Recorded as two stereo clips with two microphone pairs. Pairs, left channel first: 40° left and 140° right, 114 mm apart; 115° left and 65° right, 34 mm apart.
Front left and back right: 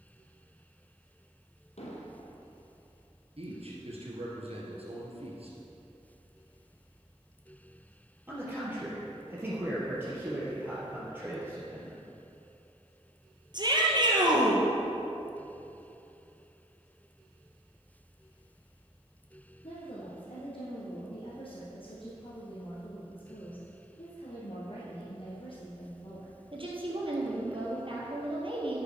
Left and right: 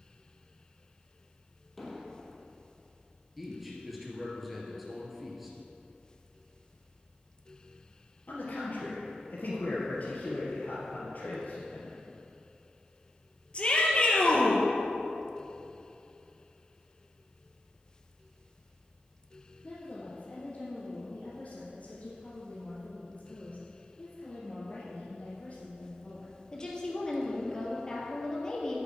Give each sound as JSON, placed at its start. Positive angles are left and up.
{"t": 1.8, "sound": "an explosion", "azimuth_deg": 35, "distance_m": 2.0}
{"t": 3.4, "sound": "a man speaking", "azimuth_deg": -150, "distance_m": 3.0}
{"t": 8.3, "sound": "a man speaking", "azimuth_deg": 150, "distance_m": 3.0}
{"t": 13.5, "sound": "a shout", "azimuth_deg": 175, "distance_m": 3.0}
{"t": 19.6, "sound": "a woman speaking", "azimuth_deg": 60, "distance_m": 3.0}
{"t": 26.5, "sound": "a woman speaking", "azimuth_deg": -175, "distance_m": 3.0}